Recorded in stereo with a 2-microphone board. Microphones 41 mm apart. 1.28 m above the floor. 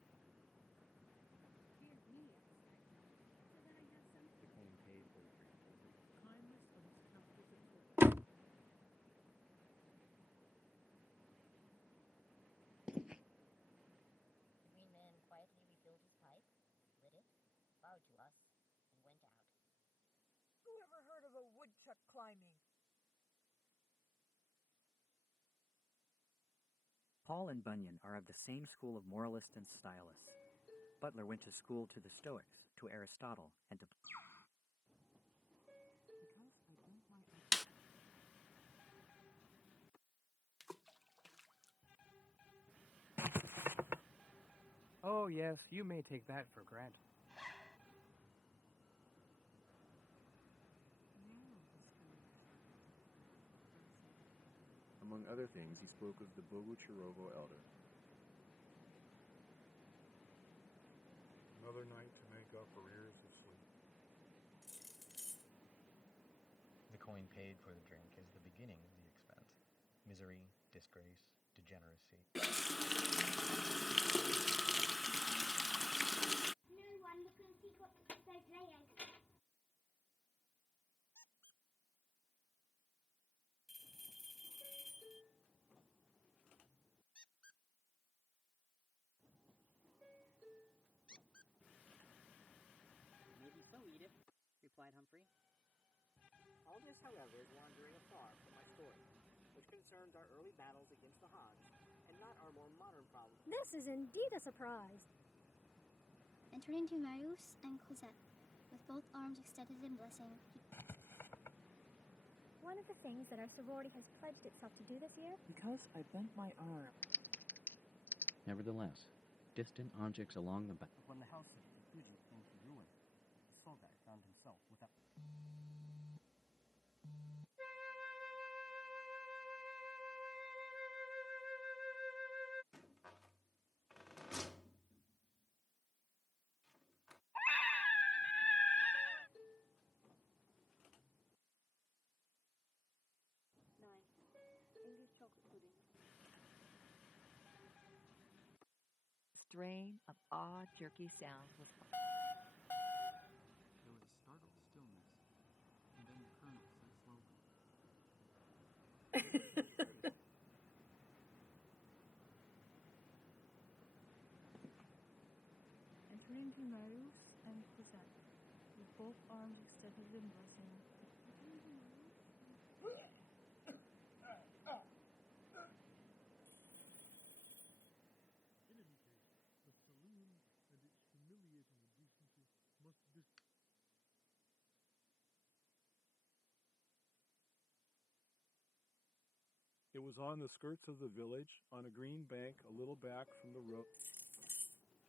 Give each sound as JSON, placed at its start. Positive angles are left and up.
{"t": 1.8, "sound": "a woman speaking", "side_deg": 50}
{"t": 4.4, "sound": "a man speaking", "side_deg": 45}
{"t": 6.0, "sound": "a woman speaking", "side_deg": 65}
{"t": 8.0, "sound": "a door slam", "side_deg": -70}
{"t": 12.9, "sound": "footsteps", "side_deg": -25}
{"t": 14.7, "sound": "a woman speaking", "side_deg": 45}
{"t": 20.6, "sound": "a woman speaking", "side_deg": 85}
{"t": 27.2, "sound": "a man speaking", "side_deg": 75}
{"t": 34.0, "sound": "a bird", "side_deg": 75}
{"t": 36.2, "sound": "a woman speaking", "side_deg": 80}
{"t": 37.5, "sound": "a snare drum", "side_deg": -10}
{"t": 40.6, "sound": "a splash", "side_deg": 5}
{"t": 43.2, "sound": "writing", "side_deg": -65}
{"t": 45.0, "sound": "a man speaking", "side_deg": -55}
{"t": 47.3, "sound": "a zipper", "side_deg": 5}
{"t": 51.1, "sound": "a woman speaking", "side_deg": 85}
{"t": 55.0, "sound": "a man speaking", "side_deg": -70}
{"t": 61.5, "sound": "a man speaking", "side_deg": 80}
{"t": 64.6, "sound": "keys jangling", "side_deg": -5}
{"t": 66.9, "sound": "a man speaking", "side_deg": -20}
{"t": 72.3, "sound": "a running tap", "side_deg": -5}
{"t": 76.6, "sound": "a child speaking", "side_deg": 30}
{"t": 81.2, "sound": "a squeak", "side_deg": 80}
{"t": 83.7, "sound": "a bell", "side_deg": -5}
{"t": 87.2, "sound": "a squeak", "side_deg": 25}
{"t": 93.3, "sound": "a man speaking", "side_deg": -40}
{"t": 96.7, "sound": "a man speaking", "side_deg": 85}
{"t": 103.5, "sound": "a woman speaking", "side_deg": 65}
{"t": 106.5, "sound": "a woman speaking", "side_deg": 0}
{"t": 110.7, "sound": "writing", "side_deg": 65}
{"t": 112.6, "sound": "a woman speaking", "side_deg": -55}
{"t": 115.5, "sound": "a woman speaking", "side_deg": -75}
{"t": 117.0, "sound": "typing on a keyboard", "side_deg": 45}
{"t": 118.5, "sound": "a man speaking", "side_deg": -25}
{"t": 121.0, "sound": "a man speaking", "side_deg": 85}
{"t": 125.0, "sound": "a phone buzzing", "side_deg": -15}
{"t": 127.6, "sound": "a flute", "side_deg": -20}
{"t": 132.7, "sound": "a rattle", "side_deg": -5}
{"t": 137.3, "sound": "a scream", "side_deg": 30}
{"t": 143.8, "sound": "a woman speaking", "side_deg": 50}
{"t": 149.3, "sound": "a woman speaking", "side_deg": 40}
{"t": 151.9, "sound": "an alarm", "side_deg": 50}
{"t": 153.8, "sound": "a man speaking", "side_deg": 5}
{"t": 159.1, "sound": "a giggle", "side_deg": -60}
{"t": 164.6, "sound": "footsteps", "side_deg": 10}
{"t": 166.1, "sound": "a woman speaking", "side_deg": 60}
{"t": 171.2, "sound": "a woman speaking", "side_deg": 85}
{"t": 172.8, "sound": "a shout", "side_deg": 55}
{"t": 176.4, "sound": "a bell", "side_deg": 75}
{"t": 178.7, "sound": "a man speaking", "side_deg": 30}
{"t": 183.4, "sound": "a finger snap", "side_deg": 10}
{"t": 189.9, "sound": "a man speaking", "side_deg": 65}
{"t": 193.9, "sound": "keys jangling", "side_deg": -80}